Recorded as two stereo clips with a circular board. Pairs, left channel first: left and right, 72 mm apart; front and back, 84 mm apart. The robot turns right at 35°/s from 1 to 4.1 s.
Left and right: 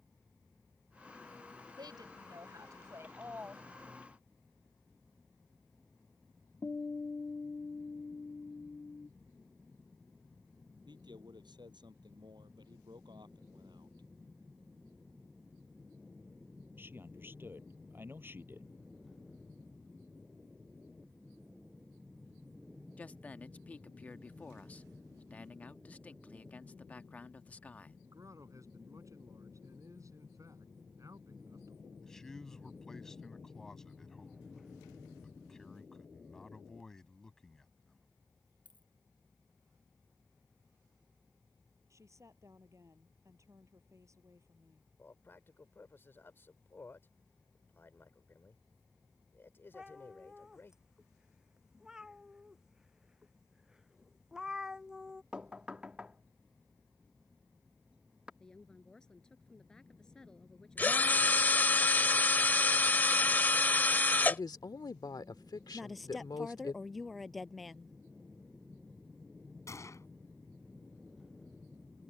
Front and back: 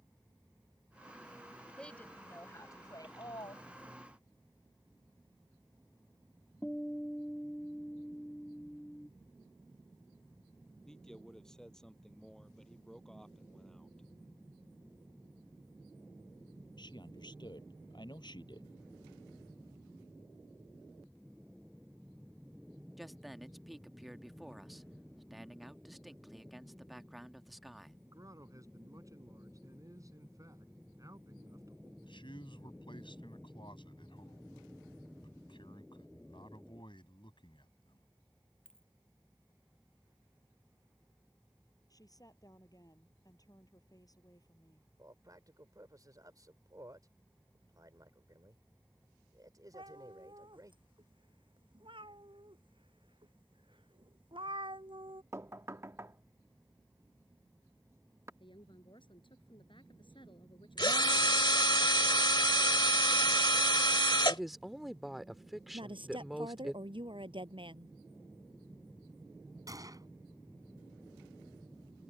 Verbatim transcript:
They didn't know how to play at all. Mitya would have said something more, but he broke off and went out. She understood. I know she did. Just then, its peak appeared before us, standing out distinctly against the background of the sky. The grotto has been much enlarged and is, in fact, now big enough to hold. Shoes were placed in a closet at home, but Karen could not avoid looking at them. She sat down again and turned her face away from me. For practical purposes of support, replied Michael grimly. It is at any rate a great... The young von Borsland took from the back of the settle over which it was... It is only by a fiction Not a step that most farther it... or you are a dead man.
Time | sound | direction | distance
1.8 | a woman speaking | 80° right | ?
6.6 | a guitar | 65° left | ?
10.8 | a man speaking | 85° right | ?
16.8 | a man speaking | 30° right | ?
23.0 | a man speaking | 90° left | ?
28.1 | a man speaking | 135° right | ?
32.0 | a man speaking | 5° left | ?
38.6 | a dropped coin | 80° right | ?
41.9 | a woman speaking | 45° right | ?
45.0 | a man speaking | 145° left | ?
49.7 | a cat meowing | 175° right | ?
55.3 | knocking | 160° right | ?
58.4 | a woman speaking | 10° left | ?
60.8 | a drill | 25° left | ?
64.3 | a woman speaking | 90° left | ?
65.7 | a woman speaking | straight behind | ?
69.7 | a gunshot | 135° left | ?